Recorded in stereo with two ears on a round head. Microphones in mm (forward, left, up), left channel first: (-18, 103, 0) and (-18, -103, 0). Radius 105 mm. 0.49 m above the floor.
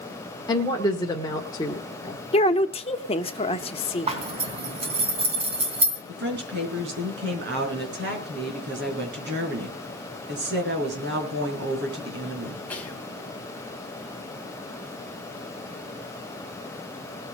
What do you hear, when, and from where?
0.5 s a woman speaking: 15° left (ahead or behind), 1.6 m
2.3 s a woman speaking: 25° left (ahead or behind), 0.8 m
4.1 s a zipper: 25° right (ahead or behind), 3 m
6.1 s a woman speaking: 45° right (ahead or behind), 5.5 m
12.7 s whispering: 5° left (ahead or behind), 4 m